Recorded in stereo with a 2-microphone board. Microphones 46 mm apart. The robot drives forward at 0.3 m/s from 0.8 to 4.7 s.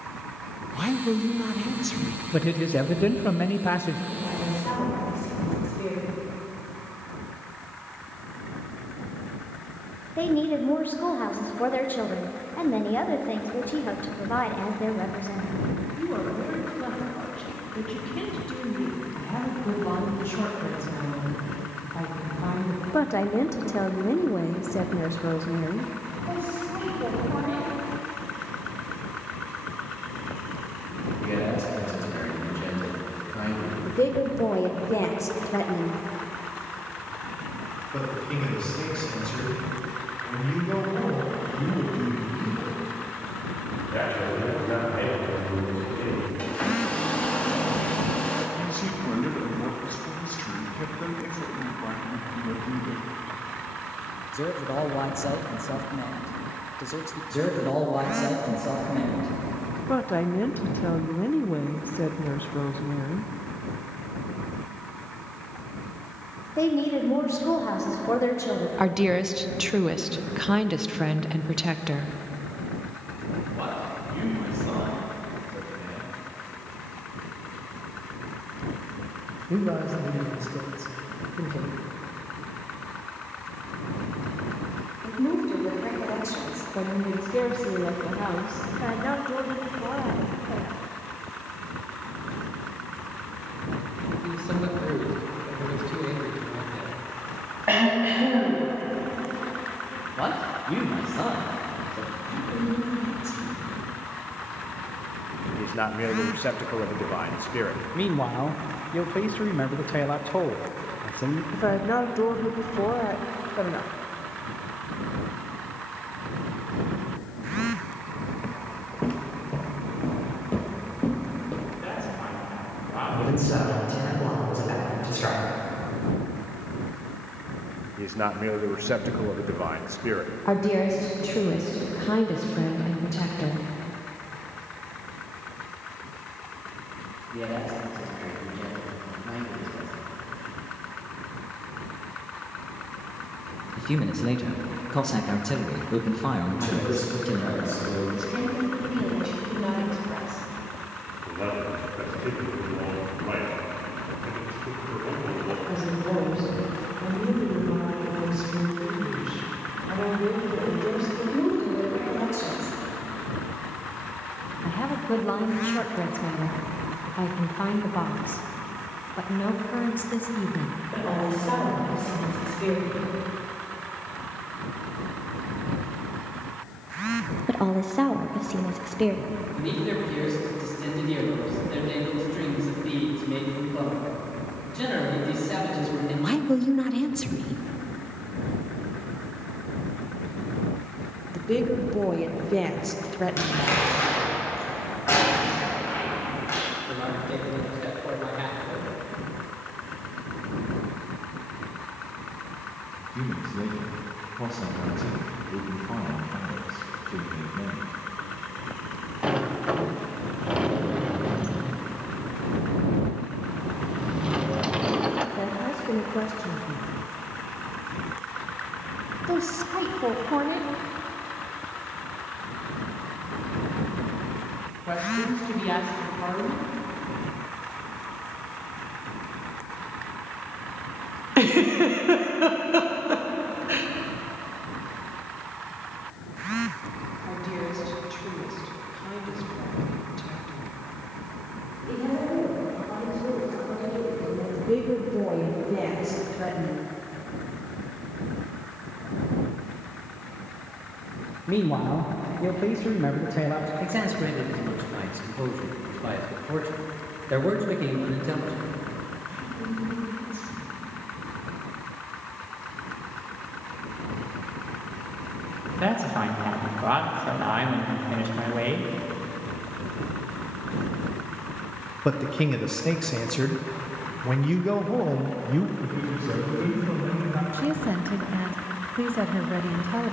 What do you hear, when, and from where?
0.8 s a woman speaking: 10° left (ahead or behind), 0.6 m; by 2.2 s 5° left (ahead or behind), 1.1 m
2.3 s a man speaking: 30° left (ahead or behind), 0.8 m; by 4.0 s 60° left (ahead or behind), 0.5 m
4.1 s a woman speaking: 70° left (ahead or behind), 5.5 m
10.2 s a woman speaking: 40° left (ahead or behind), 0.9 m
16.0 s a woman speaking: 20° left (ahead or behind), 3 m
19.1 s a woman speaking: 55° left (ahead or behind), 2.5 m
22.9 s a woman speaking: 70° left (ahead or behind), 0.8 m
26.2 s a woman speaking: 55° right (ahead or behind), 6.5 m
31.2 s a man speaking: 70° left (ahead or behind), 3.5 m
33.9 s a woman speaking: 75° left (ahead or behind), 1.2 m
37.9 s a man speaking: 20° left (ahead or behind), 5 m
43.9 s a man speaking: 55° left (ahead or behind), 6.5 m
46.4 s a hair dryer: 30° left (ahead or behind), 1.3 m
48.6 s a man speaking: 35° left (ahead or behind), 1.7 m
54.3 s a man speaking: 70° left (ahead or behind), 0.8 m
57.3 s a man speaking: 10° left (ahead or behind), 1.4 m
59.9 s a woman speaking: 40° left (ahead or behind), 0.7 m
66.6 s a woman speaking: 80° left, 1.5 m
68.8 s a woman speaking: 10° right (ahead or behind), 0.7 m
73.5 s a man speaking: 70° right (ahead or behind), 3.5 m
79.5 s a man speaking: 60° right (ahead or behind), 1.8 m
85.0 s a woman speaking: 80° left, 3 m
86.8 s a woman speaking: 25° left (ahead or behind), 0.9 m
88.7 s a woman speaking: 10° left (ahead or behind), 1.2 m
94.2 s a man speaking: 25° right (ahead or behind), 2 m
97.7 s throat clearing: 50° right (ahead or behind), 3 m
100.2 s a man speaking: 10° left (ahead or behind), 1.3 m
102.2 s a woman speaking: 85° left, 3.5 m
105.6 s a man speaking: 40° left (ahead or behind), 0.7 m
107.9 s a man speaking: 35° left (ahead or behind), 0.6 m
111.5 s a woman speaking: 65° left (ahead or behind), 0.7 m
118.4 s footsteps: 25° left (ahead or behind), 1.7 m; by 121.7 s 30° left (ahead or behind), 3 m
121.8 s a man speaking: 30° left (ahead or behind), 4 m
123.1 s a man speaking: 50° left (ahead or behind), 4 m
128.0 s a man speaking: 65° right (ahead or behind), 0.7 m
130.4 s a woman speaking: 85° left, 1.1 m
137.3 s a man speaking: 35° right (ahead or behind), 3.5 m
143.8 s a man speaking: 10° left (ahead or behind), 0.9 m
146.5 s a man speaking: 70° left (ahead or behind), 6.5 m
148.1 s a woman speaking: 15° right (ahead or behind), 4.5 m
151.2 s a man speaking: 50° right (ahead or behind), 3 m
155.7 s a woman speaking: 25° right (ahead or behind), 4.5 m
161.2 s a woman speaking: 90° left, 6 m
164.6 s a woman speaking: 40° left (ahead or behind), 1.2 m
170.9 s a woman speaking: 25° left (ahead or behind), 5 m
177.5 s a woman speaking: 5° right (ahead or behind), 0.5 m
179.6 s a man speaking: 15° left (ahead or behind), 4.5 m
186.2 s a woman speaking: 10° left (ahead or behind), 0.8 m
191.3 s a woman speaking: 5° left (ahead or behind), 1.1 m
193.4 s crumpling: 70° left (ahead or behind), 6 m
196.9 s a man speaking: 35° right (ahead or behind), 5 m
203.0 s a man speaking: 5° left (ahead or behind), 1.1 m
209.2 s a sliding door: 20° right (ahead or behind), 0.6 m
215.4 s a woman speaking: 70° left (ahead or behind), 0.8 m
219.3 s a woman speaking: 80° right, 0.9 m
224.9 s a woman speaking: 35° left (ahead or behind), 2 m
231.4 s a giggle: 55° right (ahead or behind), 0.9 m
237.2 s a woman speaking: 5° left (ahead or behind), 3.5 m
241.9 s a woman speaking: 35° left (ahead or behind), 4.5 m
244.5 s a woman speaking: 5° right (ahead or behind), 1.8 m
251.5 s a man speaking: 60° left (ahead or behind), 1.0 m
253.8 s a man speaking: 45° right (ahead or behind), 1.4 m
259.2 s a woman speaking: 55° right (ahead or behind), 6.5 m
265.8 s a man speaking: 45° right (ahead or behind), 1.5 m
272.1 s a man speaking: 10° left (ahead or behind), 0.8 m
275.8 s a man speaking: 60° right (ahead or behind), 4 m
277.5 s a woman speaking: 45° right (ahead or behind), 0.7 m